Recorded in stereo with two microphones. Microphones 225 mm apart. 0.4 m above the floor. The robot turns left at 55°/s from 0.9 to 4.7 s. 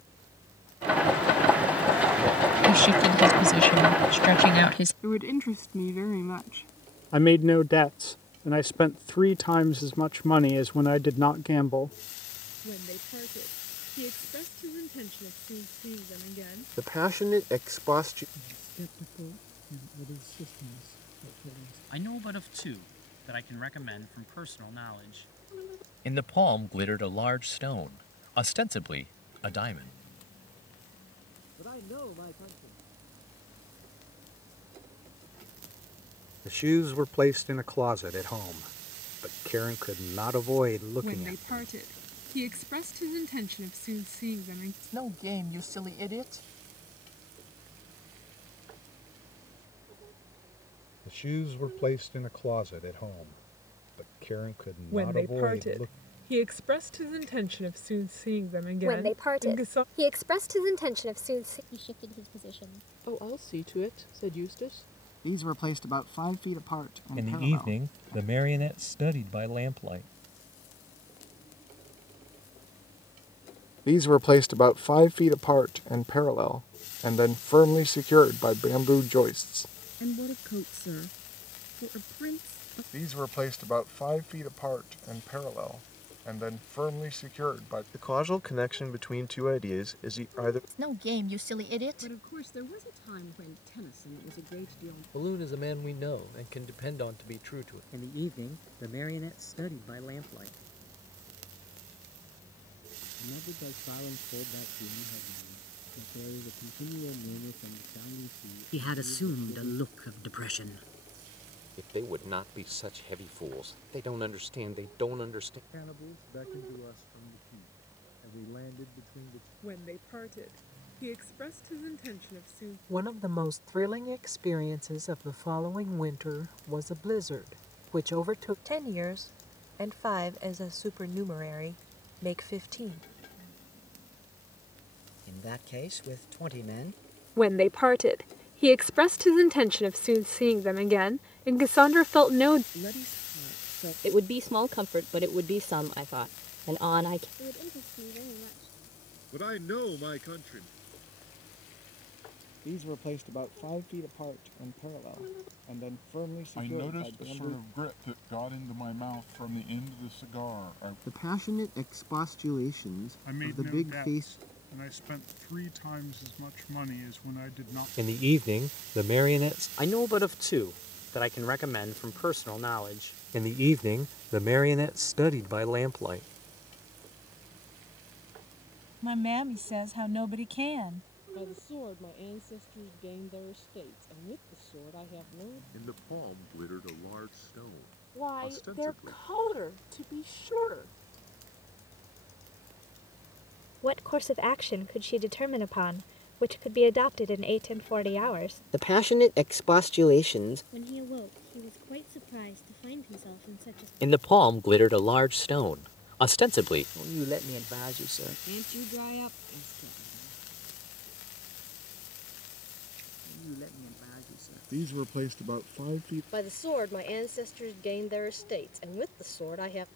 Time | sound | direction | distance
2.7 | a woman speaking | 135° right | ?
5.0 | a woman speaking | 10° left (ahead or behind) | ?
7.1 | a man speaking | 20° left (ahead or behind) | ?
12.6 | a woman speaking | 60° left (ahead or behind) | ?
16.8 | a man speaking | 15° right (ahead or behind) | ?
18.4 | a man speaking | 35° left (ahead or behind) | ?
21.9 | a man speaking | 65° left (ahead or behind) | ?
26.1 | a man speaking | 45° left (ahead or behind) | ?
31.6 | a man speaking | 70° left (ahead or behind) | ?
36.5 | a man speaking | 10° right (ahead or behind) | ?
41.0 | a woman speaking | 40° right (ahead or behind) | ?
44.8 | a woman speaking | 15° right (ahead or behind) | ?
51.0 | a man speaking | 35° left (ahead or behind) | ?
54.9 | a woman speaking | 55° right (ahead or behind) | ?
58.8 | a woman speaking | 15° right (ahead or behind) | ?
61.7 | a woman speaking | 25° left (ahead or behind) | ?
63.1 | a woman speaking | 30° left (ahead or behind) | ?
65.2 | a man speaking | 20° left (ahead or behind) | ?
67.2 | a man speaking | 35° right (ahead or behind) | ?
73.9 | a man speaking | 20° left (ahead or behind) | ?
80.0 | a woman speaking | 70° left (ahead or behind) | ?
82.9 | a man speaking | 5° left (ahead or behind) | ?
87.9 | a man speaking | 5° left (ahead or behind) | ?
90.7 | a woman speaking | 55° right (ahead or behind) | ?
92.0 | a woman speaking | 50° left (ahead or behind) | ?
95.1 | a man speaking | 45° left (ahead or behind) | ?
97.9 | a man speaking | 15° left (ahead or behind) | ?
103.2 | a man speaking | 70° left (ahead or behind) | ?
108.7 | a man speaking | 80° left | ?
111.8 | a man speaking | 25° right (ahead or behind) | ?
115.7 | a man speaking | 55° left (ahead or behind) | ?
119.6 | a woman speaking | 10° left (ahead or behind) | ?
122.9 | a woman speaking | 15° right (ahead or behind) | ?
128.7 | a woman speaking | 15° right (ahead or behind) | ?
135.3 | a man speaking | 45° left (ahead or behind) | ?
137.4 | a woman speaking | 5° right (ahead or behind) | ?
142.7 | a woman speaking | 50° left (ahead or behind) | ?
144.0 | a woman speaking | 30° right (ahead or behind) | ?
147.4 | a woman speaking | 45° left (ahead or behind) | ?
149.3 | a man speaking | 55° left (ahead or behind) | ?
152.7 | a man speaking | 30° left (ahead or behind) | ?
156.6 | a man speaking | 25° left (ahead or behind) | ?
161.1 | a man speaking | 15° left (ahead or behind) | ?
163.2 | a man speaking | 60° left (ahead or behind) | ?
168.0 | a man speaking | 25° right (ahead or behind) | ?
169.8 | a man speaking | 15° left (ahead or behind) | ?
173.3 | a man speaking | 15° right (ahead or behind) | ?
179.0 | a woman speaking | 25° right (ahead or behind) | ?
181.3 | a woman speaking | 25° left (ahead or behind) | ?
185.7 | a man speaking | 85° left | ?
188.2 | a woman speaking | 20° left (ahead or behind) | ?
193.8 | a woman speaking | 30° left (ahead or behind) | ?
198.7 | a man speaking | 25° left (ahead or behind) | ?
200.7 | a woman speaking | 50° left (ahead or behind) | ?
204.0 | a man speaking | 25° left (ahead or behind) | ?
206.9 | a man speaking | 20° right (ahead or behind) | ?
208.5 | a woman speaking | 85° left | ?
213.2 | a man speaking | 80° left | ?
214.7 | a man speaking | 35° right (ahead or behind) | ?
216.3 | a woman speaking | 35° left (ahead or behind) | ?